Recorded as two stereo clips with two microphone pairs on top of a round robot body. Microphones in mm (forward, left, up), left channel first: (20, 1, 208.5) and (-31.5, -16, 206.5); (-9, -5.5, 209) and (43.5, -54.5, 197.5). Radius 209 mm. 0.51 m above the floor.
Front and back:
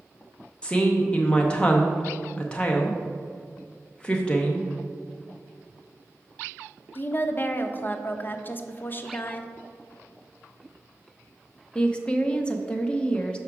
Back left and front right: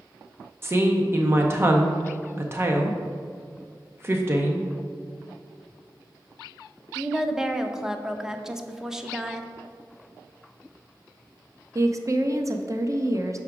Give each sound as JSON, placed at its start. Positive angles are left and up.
{"t": 0.6, "sound": "a woman speaking", "azimuth_deg": -50, "distance_m": 0.9}
{"t": 7.0, "sound": "a woman speaking", "azimuth_deg": 15, "distance_m": 0.8}
{"t": 11.8, "sound": "a woman speaking", "azimuth_deg": -55, "distance_m": 0.9}